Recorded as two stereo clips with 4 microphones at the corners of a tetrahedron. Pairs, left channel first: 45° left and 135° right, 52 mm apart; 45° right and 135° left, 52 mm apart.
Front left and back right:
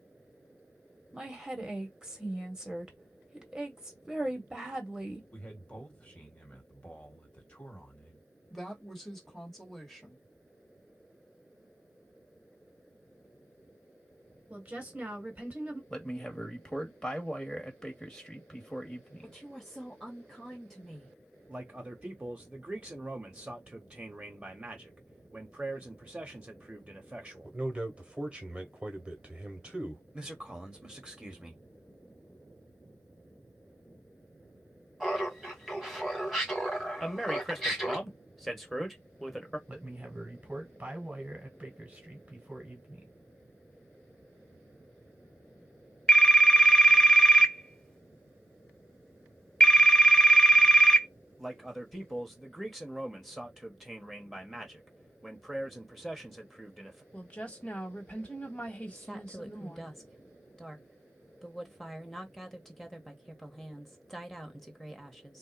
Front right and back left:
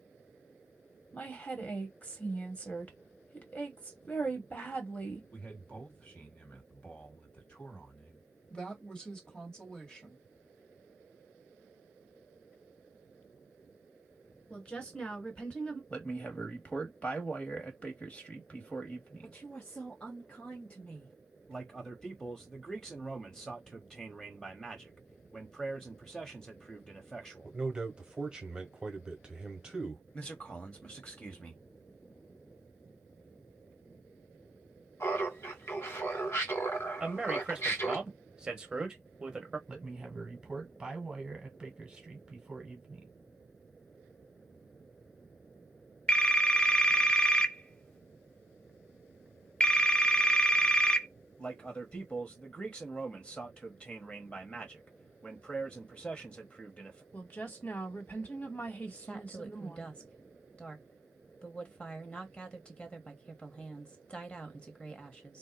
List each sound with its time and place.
1.1 s a woman speaking: 65° right, 1.3 m
5.3 s a man speaking: straight ahead, 1.7 m
8.5 s a woman speaking: 30° right, 1.5 m
14.5 s a woman speaking: 95° right, 1.7 m
15.9 s a man speaking: 20° right, 1.6 m
19.2 s a woman speaking: 30° right, 1.2 m
21.5 s a man speaking: 105° right, 1.0 m
27.4 s a man speaking: 170° right, 1.2 m
30.1 s a man speaking: 75° right, 1.2 m
35.0 s laughter: 50° right, 1.9 m
37.0 s a man speaking: 135° left, 0.9 m
39.7 s a man speaking: 170° right, 1.5 m
46.1 s a phone ringing: 10° right, 0.5 m
51.4 s a man speaking: 45° right, 0.9 m
57.1 s a woman speaking: 10° right, 1.6 m
58.9 s a woman speaking: 35° right, 1.0 m